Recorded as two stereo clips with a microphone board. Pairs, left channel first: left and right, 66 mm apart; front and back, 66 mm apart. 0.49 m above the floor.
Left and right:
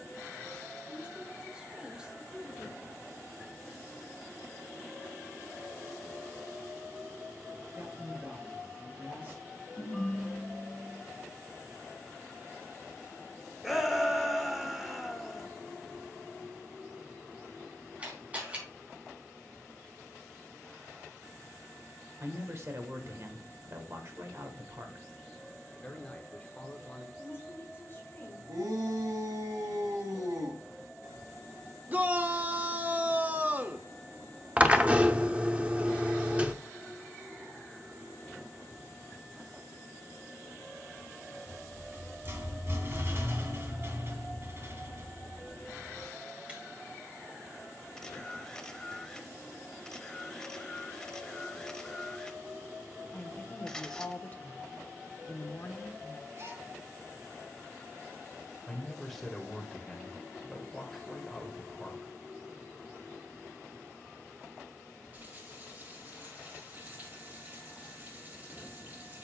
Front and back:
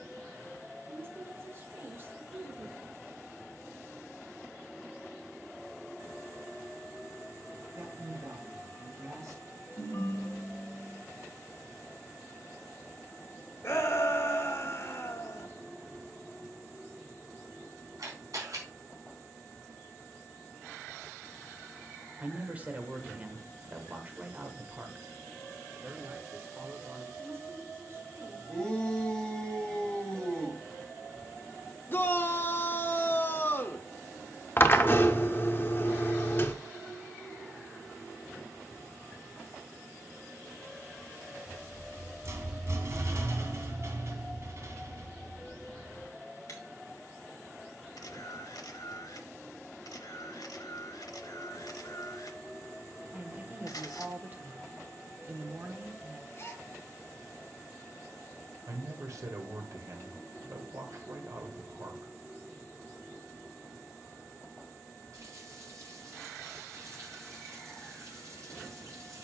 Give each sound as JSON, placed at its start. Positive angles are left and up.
{"t": 0.9, "sound": "a woman speaking", "azimuth_deg": -160, "distance_m": 1.6}
{"t": 7.8, "sound": "a man speaking", "azimuth_deg": -150, "distance_m": 5.0}
{"t": 9.8, "sound": "a ringtone", "azimuth_deg": -5, "distance_m": 1.6}
{"t": 13.6, "sound": "a shout", "azimuth_deg": -5, "distance_m": 1.7}
{"t": 18.0, "sound": "a camera shutter", "azimuth_deg": -155, "distance_m": 4.0}
{"t": 22.2, "sound": "a man speaking", "azimuth_deg": -120, "distance_m": 1.5}
{"t": 25.7, "sound": "a man speaking", "azimuth_deg": 145, "distance_m": 1.1}
{"t": 27.2, "sound": "a woman speaking", "azimuth_deg": 140, "distance_m": 4.0}
{"t": 28.5, "sound": "a shout", "azimuth_deg": -80, "distance_m": 3.0}
{"t": 31.9, "sound": "a shout", "azimuth_deg": -40, "distance_m": 0.9}
{"t": 34.6, "sound": "a drill", "azimuth_deg": -30, "distance_m": 0.7}
{"t": 41.5, "sound": "a rattle", "azimuth_deg": -140, "distance_m": 1.6}
{"t": 46.5, "sound": "breaking glass", "azimuth_deg": -20, "distance_m": 2.5}
{"t": 48.0, "sound": "a camera shutter", "azimuth_deg": 10, "distance_m": 0.8}
{"t": 53.1, "sound": "a woman speaking", "azimuth_deg": 135, "distance_m": 1.1}
{"t": 56.4, "sound": "a gasp", "azimuth_deg": -50, "distance_m": 2.0}
{"t": 58.7, "sound": "a man speaking", "azimuth_deg": 175, "distance_m": 1.8}
{"t": 65.1, "sound": "a running tap", "azimuth_deg": -150, "distance_m": 5.5}